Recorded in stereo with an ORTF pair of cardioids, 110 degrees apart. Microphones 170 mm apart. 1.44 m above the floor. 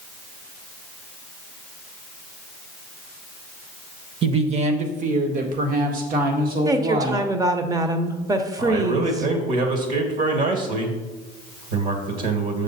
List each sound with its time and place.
4.2 s a woman speaking: 35° right, 1.3 m; by 7.2 s 75° right, 2.5 m
6.7 s a woman speaking: 25° right, 1.0 m
8.6 s a man speaking: 55° right, 2 m